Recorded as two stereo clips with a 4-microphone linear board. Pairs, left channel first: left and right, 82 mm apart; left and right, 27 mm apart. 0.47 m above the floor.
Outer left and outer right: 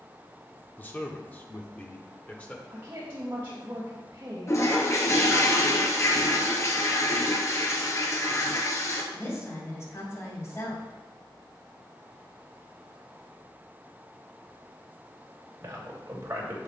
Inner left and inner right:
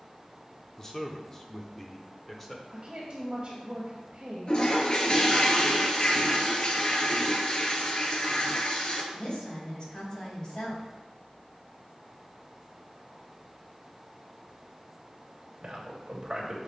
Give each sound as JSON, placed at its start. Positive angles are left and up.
{"t": 0.8, "sound": "a man speaking", "side_deg": 25, "distance_m": 1.0}
{"t": 2.7, "sound": "a woman speaking", "side_deg": -30, "distance_m": 2.5}
{"t": 4.5, "sound": "a toilet flushing", "side_deg": 40, "distance_m": 1.4}
{"t": 9.1, "sound": "a woman speaking", "side_deg": 35, "distance_m": 4.0}
{"t": 15.6, "sound": "a man speaking", "side_deg": -35, "distance_m": 2.5}